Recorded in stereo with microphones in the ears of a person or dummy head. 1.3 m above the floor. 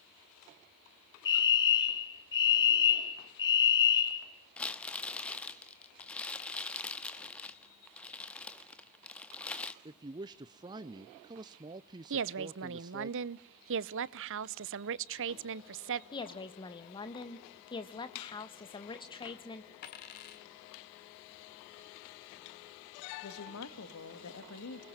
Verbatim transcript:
If you wish to fry me, cut a small piece he of has raised money in London. He has let the house to some rich tradesmen for seven. He has raised money in London. He has let the house to some rich tradesmen. It was remarkable that Eponine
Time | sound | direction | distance
1.2 | a fire alarm | 20° left (ahead or behind) | 6 m
4.6 | crumpling | 5° left (ahead or behind) | 1.2 m
9.8 | a man speaking | 20° right (ahead or behind) | 0.5 m
12.1 | a woman speaking | 65° right (ahead or behind) | 0.8 m
16.1 | a woman speaking | 25° left (ahead or behind) | 1.6 m
19.8 | a dropped coin | 40° left (ahead or behind) | 1.1 m
23.2 | a woman speaking | 70° left (ahead or behind) | 1.9 m